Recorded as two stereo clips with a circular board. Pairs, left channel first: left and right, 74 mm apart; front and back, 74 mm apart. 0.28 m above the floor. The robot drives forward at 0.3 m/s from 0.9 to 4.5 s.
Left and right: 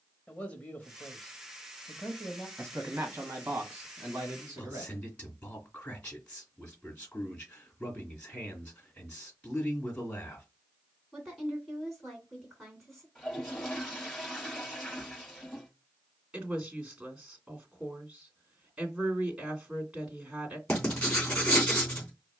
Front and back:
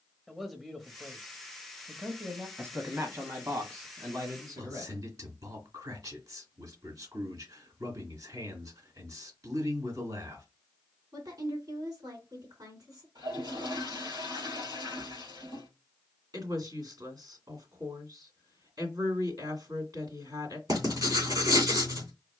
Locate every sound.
0.3 s a man speaking: 95° left, 0.9 m; by 2.5 s 145° left, 1.0 m
2.6 s a man speaking: 140° right, 1.3 m; by 5.0 s 155° right, 1.8 m
4.6 s a man speaking: 160° left, 2.5 m
11.1 s a woman speaking: 175° left, 2.5 m
13.2 s a toilet flushing: 170° left, 3.5 m
16.3 s a woman speaking: 170° right, 2.5 m
20.7 s writing: 160° left, 3 m